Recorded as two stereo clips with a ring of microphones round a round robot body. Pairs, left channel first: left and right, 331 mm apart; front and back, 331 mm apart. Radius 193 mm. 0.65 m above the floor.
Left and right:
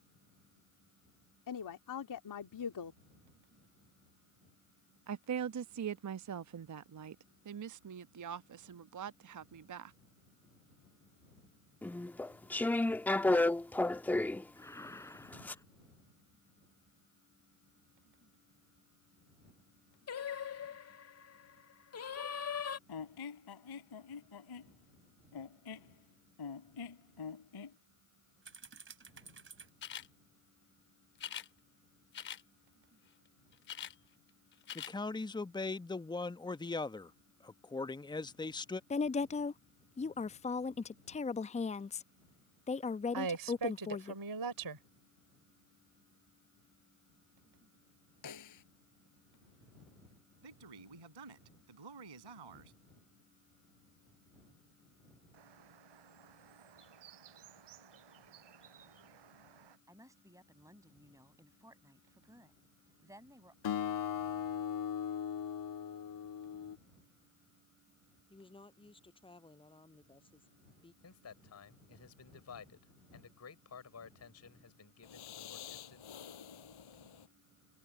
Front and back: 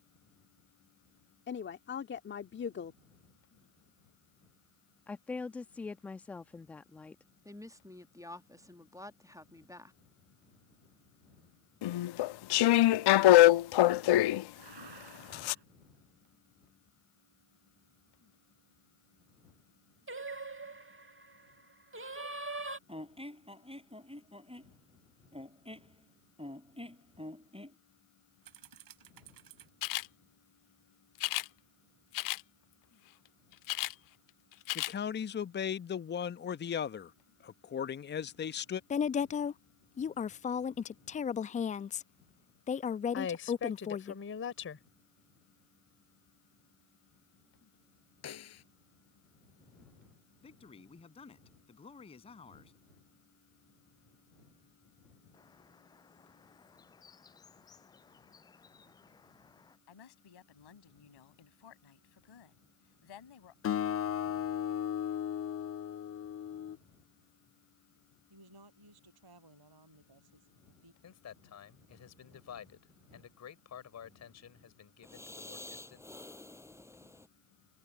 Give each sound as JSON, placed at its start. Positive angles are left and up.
{"t": 1.5, "sound": "a woman speaking", "azimuth_deg": 60}
{"t": 5.1, "sound": "a woman speaking", "azimuth_deg": -85}
{"t": 7.5, "sound": "a woman speaking", "azimuth_deg": -100}
{"t": 11.8, "sound": "chewing", "azimuth_deg": 5}
{"t": 14.6, "sound": "a whoosh", "azimuth_deg": 170}
{"t": 20.1, "sound": "singing", "azimuth_deg": 130}
{"t": 22.9, "sound": "a squeak", "azimuth_deg": 105}
{"t": 28.4, "sound": "typing on a keyboard", "azimuth_deg": -145}
{"t": 29.8, "sound": "a camera shutter", "azimuth_deg": 30}
{"t": 34.8, "sound": "a man speaking", "azimuth_deg": 25}
{"t": 38.9, "sound": "a woman speaking", "azimuth_deg": 45}
{"t": 43.1, "sound": "a woman speaking", "azimuth_deg": -60}
{"t": 48.2, "sound": "a snare drum", "azimuth_deg": 45}
{"t": 50.4, "sound": "a man speaking", "azimuth_deg": -75}
{"t": 55.3, "sound": "a bird", "azimuth_deg": -80}
{"t": 59.9, "sound": "a woman speaking", "azimuth_deg": -10}
{"t": 63.6, "sound": "a guitar", "azimuth_deg": 55}
{"t": 68.3, "sound": "a woman speaking", "azimuth_deg": 165}
{"t": 71.0, "sound": "a man speaking", "azimuth_deg": 40}
{"t": 75.0, "sound": "breathing", "azimuth_deg": 100}